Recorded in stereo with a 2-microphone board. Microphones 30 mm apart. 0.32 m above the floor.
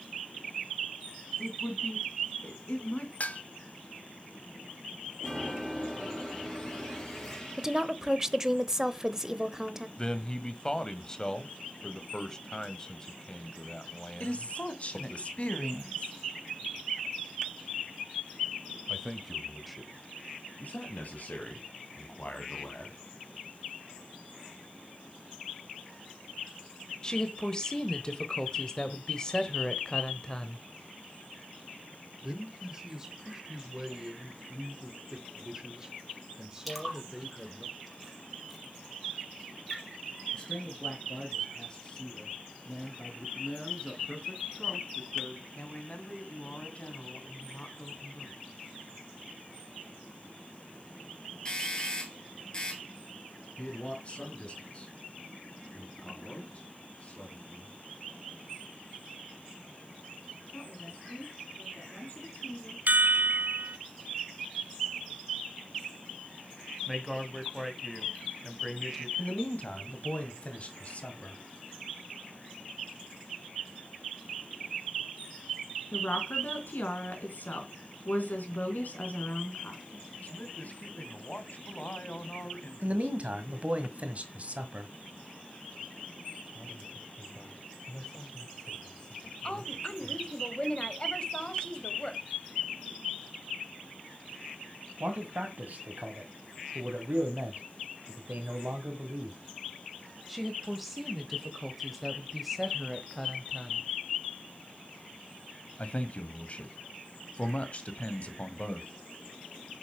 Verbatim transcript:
it would be, it, it might... But do not reproach the dream itself for this evil content. Then he bethought himself for the first time since he came to that land. It is such an experience. I thank your lordship. Is that necessary? Inquired the lad. She had foreseen the difficulties that would beset her at Carentan. Then, as he has pushed his way in through the thick bushes and saw that they had not... A string of black barges passed Seaway, manned by the commands a perfect trump declared, "And remember you are a general and do not go convert." He had walked some distance. And onward, suddenly... What was that speech? Was that run to the trees? May God requite you and bring you to... In the meantime, the boy had finished his supper. The Rockerbilt tiara itself was as bogus as our own coffee. Smith is keeping a watchful eye on our... In the meantime, the boy had finished his supper. All the unreasonable women I ever saw, she's the worst. Want of practice, they called it. But what it really meant is that they no longer believed. She had foreseen the difficulties that would beset her at Carentan. I thank your lordship, for much depends upon both.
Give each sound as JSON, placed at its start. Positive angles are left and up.
{"t": 1.4, "sound": "a woman speaking", "side_deg": 45, "distance_m": 3.0}
{"t": 3.2, "sound": "dishes clattering", "side_deg": 55, "distance_m": 1.1}
{"t": 5.2, "sound": "a chime", "side_deg": 10, "distance_m": 5.5}
{"t": 7.6, "sound": "a woman speaking", "side_deg": -15, "distance_m": 0.9}
{"t": 10.0, "sound": "a man speaking", "side_deg": 20, "distance_m": 1.4}
{"t": 14.2, "sound": "a woman speaking", "side_deg": 45, "distance_m": 2.0}
{"t": 18.9, "sound": "a man speaking", "side_deg": 0, "distance_m": 1.1}
{"t": 20.6, "sound": "a man speaking", "side_deg": 60, "distance_m": 1.9}
{"t": 27.0, "sound": "a woman speaking", "side_deg": 25, "distance_m": 1.4}
{"t": 32.2, "sound": "a man speaking", "side_deg": -20, "distance_m": 1.5}
{"t": 36.7, "sound": "a splash", "side_deg": 0, "distance_m": 4.0}
{"t": 40.3, "sound": "a man speaking", "side_deg": 20, "distance_m": 4.5}
{"t": 43.4, "sound": "a man speaking", "side_deg": 40, "distance_m": 3.5}
{"t": 45.5, "sound": "a woman speaking", "side_deg": 45, "distance_m": 2.5}
{"t": 51.5, "sound": "a doorbell", "side_deg": 25, "distance_m": 6.0}
{"t": 53.6, "sound": "a man speaking", "side_deg": 35, "distance_m": 5.0}
{"t": 55.7, "sound": "a man speaking", "side_deg": 40, "distance_m": 4.5}
{"t": 60.5, "sound": "a woman speaking", "side_deg": 60, "distance_m": 5.5}
{"t": 62.9, "sound": "a chime", "side_deg": -75, "distance_m": 0.8}
{"t": 66.9, "sound": "a man speaking", "side_deg": 0, "distance_m": 2.0}
{"t": 69.2, "sound": "a man speaking", "side_deg": 45, "distance_m": 2.5}
{"t": 75.9, "sound": "a woman speaking", "side_deg": 65, "distance_m": 4.0}
{"t": 80.2, "sound": "a man speaking", "side_deg": 55, "distance_m": 2.5}
{"t": 82.8, "sound": "a man speaking", "side_deg": -45, "distance_m": 1.8}
{"t": 86.5, "sound": "a man speaking", "side_deg": 20, "distance_m": 6.5}
{"t": 89.2, "sound": "a woman speaking", "side_deg": 35, "distance_m": 1.4}
{"t": 95.0, "sound": "a man speaking", "side_deg": -60, "distance_m": 1.7}
{"t": 100.3, "sound": "a woman speaking", "side_deg": -5, "distance_m": 1.4}
{"t": 105.8, "sound": "a man speaking", "side_deg": 45, "distance_m": 1.8}